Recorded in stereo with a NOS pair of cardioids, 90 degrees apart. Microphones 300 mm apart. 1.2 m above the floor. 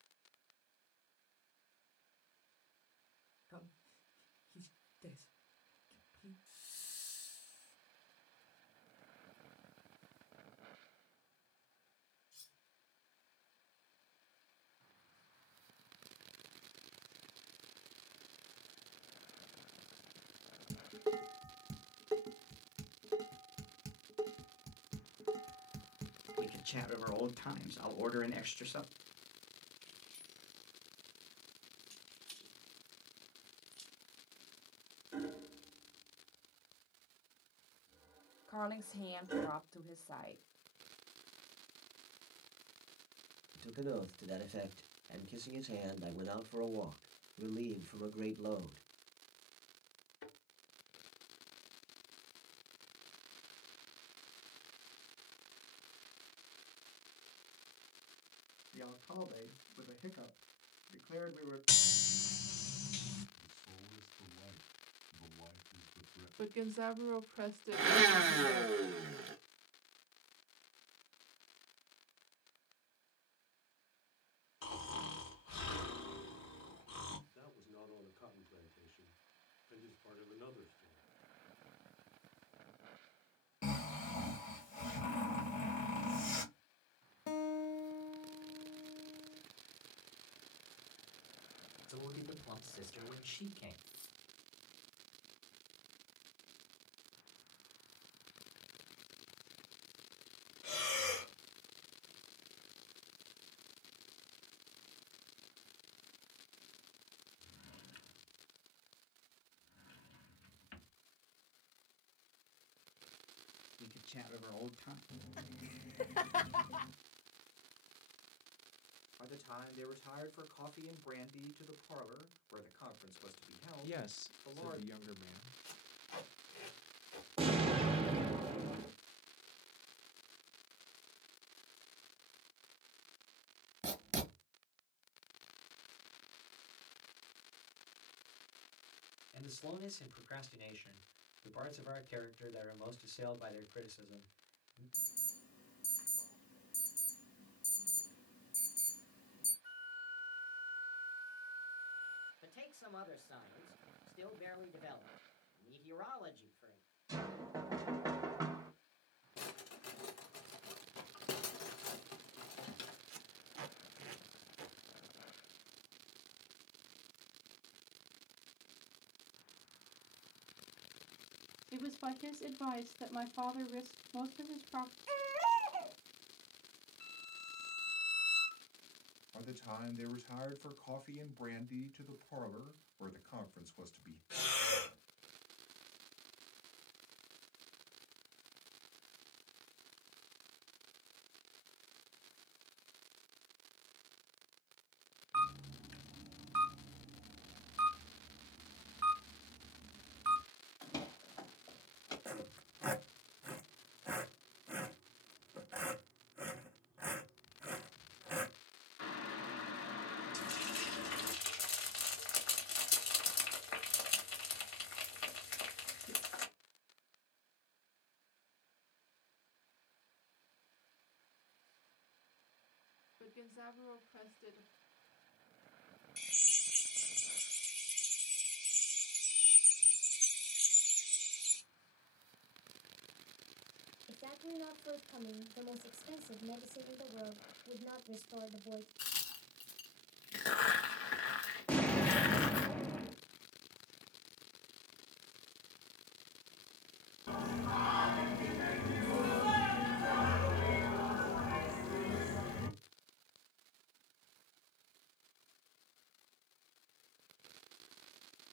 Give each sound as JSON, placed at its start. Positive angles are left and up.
{"t": 3.5, "sound": "a man speaking", "azimuth_deg": 5, "distance_m": 1.0}
{"t": 6.5, "sound": "a hiss", "azimuth_deg": 50, "distance_m": 1.4}
{"t": 12.3, "sound": "cutlery clinking", "azimuth_deg": 65, "distance_m": 1.7}
{"t": 20.7, "sound": "dishes clattering", "azimuth_deg": -10, "distance_m": 0.5}
{"t": 26.4, "sound": "a man speaking", "azimuth_deg": 55, "distance_m": 1.3}
{"t": 29.8, "sound": "keys jangling", "azimuth_deg": 0, "distance_m": 0.9}
{"t": 35.1, "sound": "hammering", "azimuth_deg": -10, "distance_m": 1.0}
{"t": 38.5, "sound": "a woman speaking", "azimuth_deg": 15, "distance_m": 0.7}
{"t": 43.5, "sound": "a man speaking", "azimuth_deg": -30, "distance_m": 0.8}
{"t": 50.2, "sound": "a thud", "azimuth_deg": 55, "distance_m": 1.6}
{"t": 58.7, "sound": "a man speaking", "azimuth_deg": 50, "distance_m": 1.5}
{"t": 61.7, "sound": "a chime", "azimuth_deg": 70, "distance_m": 0.6}
{"t": 63.4, "sound": "a man speaking", "azimuth_deg": 70, "distance_m": 1.7}
{"t": 66.4, "sound": "a woman speaking", "azimuth_deg": -65, "distance_m": 0.6}
{"t": 67.7, "sound": "a blender", "azimuth_deg": -45, "distance_m": 0.8}
{"t": 74.6, "sound": "snoring", "azimuth_deg": 65, "distance_m": 1.3}
{"t": 77.3, "sound": "a man speaking", "azimuth_deg": 60, "distance_m": 1.3}
{"t": 83.6, "sound": "snoring", "azimuth_deg": 30, "distance_m": 1.0}
{"t": 87.3, "sound": "a guitar", "azimuth_deg": 55, "distance_m": 0.5}
{"t": 91.9, "sound": "a man speaking", "azimuth_deg": 60, "distance_m": 1.5}
{"t": 93.8, "sound": "keys jangling", "azimuth_deg": 15, "distance_m": 0.9}
{"t": 100.6, "sound": "breathing", "azimuth_deg": 65, "distance_m": 1.6}
{"t": 107.4, "sound": "a drawer", "azimuth_deg": 55, "distance_m": 1.5}
{"t": 113.8, "sound": "a man speaking", "azimuth_deg": 40, "distance_m": 1.1}
{"t": 115.1, "sound": "laughter", "azimuth_deg": 25, "distance_m": 0.5}
{"t": 119.2, "sound": "a man speaking", "azimuth_deg": 65, "distance_m": 1.3}
{"t": 123.8, "sound": "a man speaking", "azimuth_deg": 40, "distance_m": 0.5}
{"t": 125.6, "sound": "tape being pulled", "azimuth_deg": 65, "distance_m": 1.5}
{"t": 127.4, "sound": "an explosion", "azimuth_deg": -20, "distance_m": 0.7}
{"t": 133.8, "sound": "writing", "azimuth_deg": -25, "distance_m": 1.2}
{"t": 139.3, "sound": "a man speaking", "azimuth_deg": 70, "distance_m": 1.7}
{"t": 144.9, "sound": "an alarm", "azimuth_deg": 50, "distance_m": 1.5}
{"t": 149.6, "sound": "a flute", "azimuth_deg": -20, "distance_m": 1.2}
{"t": 152.4, "sound": "a man speaking", "azimuth_deg": 55, "distance_m": 1.3}
{"t": 157.1, "sound": "knocking", "azimuth_deg": -10, "distance_m": 0.5}
{"t": 159.4, "sound": "a drawer", "azimuth_deg": 60, "distance_m": 0.8}
{"t": 163.1, "sound": "tape being pulled", "azimuth_deg": -45, "distance_m": 0.6}
{"t": 171.7, "sound": "a woman speaking", "azimuth_deg": -5, "distance_m": 0.8}
{"t": 175.1, "sound": "a baby crying", "azimuth_deg": -20, "distance_m": 0.7}
{"t": 177.0, "sound": "a violin", "azimuth_deg": 70, "distance_m": 1.7}
{"t": 179.3, "sound": "a man speaking", "azimuth_deg": 30, "distance_m": 1.2}
{"t": 184.3, "sound": "breathing", "azimuth_deg": 50, "distance_m": 1.1}
{"t": 195.3, "sound": "a camera shutter", "azimuth_deg": -20, "distance_m": 1.2}
{"t": 200.8, "sound": "a door slam", "azimuth_deg": 15, "distance_m": 1.1}
{"t": 202.2, "sound": "sawing", "azimuth_deg": -5, "distance_m": 0.8}
{"t": 209.0, "sound": "boiling", "azimuth_deg": 50, "distance_m": 0.8}
{"t": 210.3, "sound": "frying", "azimuth_deg": 65, "distance_m": 1.7}
{"t": 223.2, "sound": "a woman speaking", "azimuth_deg": 60, "distance_m": 1.2}
{"t": 226.2, "sound": "a drill", "azimuth_deg": 0, "distance_m": 0.9}
{"t": 234.1, "sound": "a woman speaking", "azimuth_deg": -20, "distance_m": 1.1}
{"t": 239.0, "sound": "a crack", "azimuth_deg": 50, "distance_m": 0.7}
{"t": 241.7, "sound": "an explosion", "azimuth_deg": 5, "distance_m": 0.7}
{"t": 247.3, "sound": "singing", "azimuth_deg": 70, "distance_m": 1.7}